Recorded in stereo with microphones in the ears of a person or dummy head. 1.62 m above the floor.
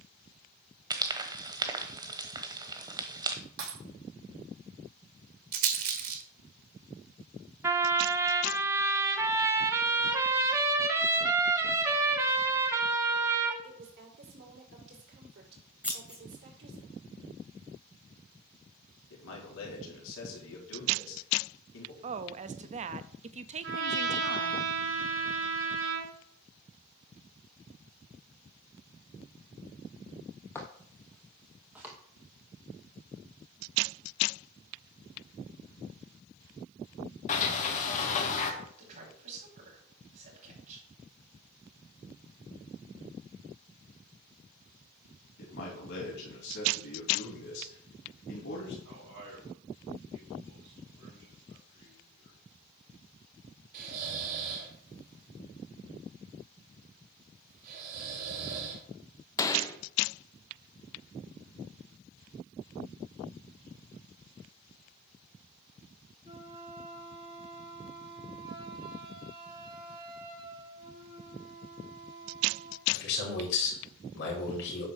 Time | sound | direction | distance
0.9 | frying | 20° right (ahead or behind) | 1.1 m
3.6 | breaking glass | 50° right (ahead or behind) | 4 m
5.5 | a rattle | 50° right (ahead or behind) | 1.3 m
7.6 | a trumpet | 20° right (ahead or behind) | 1.2 m
13.6 | a woman speaking | 60° right (ahead or behind) | 5.5 m
15.8 | scissors | 10° right (ahead or behind) | 2.0 m
19.1 | a man speaking | 80° left | 3.5 m
22.0 | a woman speaking | 40° right (ahead or behind) | 0.6 m
23.6 | a trumpet | 70° right (ahead or behind) | 4.5 m
30.6 | footsteps | 10° left (ahead or behind) | 2.5 m
37.3 | a sliding door | 40° left (ahead or behind) | 1.7 m
38.8 | a woman speaking | 45° right (ahead or behind) | 5 m
45.4 | a man speaking | 60° left (ahead or behind) | 3.5 m
48.8 | a man speaking | 70° right (ahead or behind) | 5 m
53.7 | snoring | 50° right (ahead or behind) | 6 m
59.4 | a gunshot | 20° left (ahead or behind) | 0.8 m
66.2 | a flute | 30° right (ahead or behind) | 3.5 m
72.9 | a man speaking | 65° left (ahead or behind) | 4 m